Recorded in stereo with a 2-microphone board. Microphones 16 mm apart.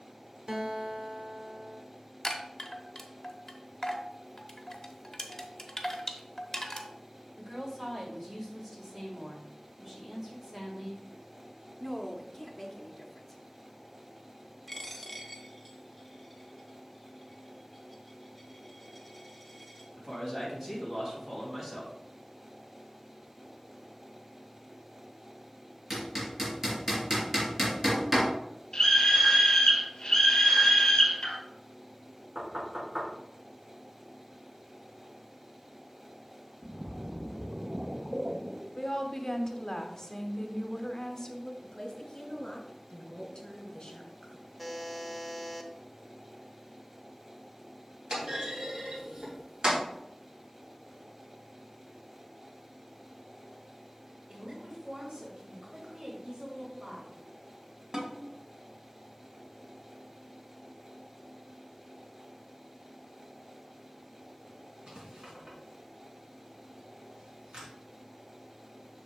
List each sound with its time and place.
0.5 s a guitar: 55° right (ahead or behind), 1.4 m
2.2 s a chime: 25° left (ahead or behind), 0.9 m
7.4 s a woman speaking: 20° right (ahead or behind), 2 m
11.8 s a woman speaking: 5° left (ahead or behind), 0.9 m
14.7 s a dropped coin: 5° left (ahead or behind), 0.9 m
20.0 s a man speaking: 20° right (ahead or behind), 3 m
25.9 s hammering: 20° right (ahead or behind), 3 m
28.7 s a scream: 45° left (ahead or behind), 3.5 m
32.4 s knocking: 65° right (ahead or behind), 3.5 m
36.6 s a splash: 85° right, 1.0 m
38.8 s a woman speaking: 30° left (ahead or behind), 0.8 m
41.6 s a woman speaking: 45° left (ahead or behind), 2.5 m
44.6 s a buzzer: centre (ahead or behind), 0.6 m
48.1 s a clunk: 65° right (ahead or behind), 3 m
54.3 s a woman speaking: 65° right (ahead or behind), 2.5 m
57.9 s a snare drum: 50° right (ahead or behind), 2 m
64.9 s writing: 65° right (ahead or behind), 3.5 m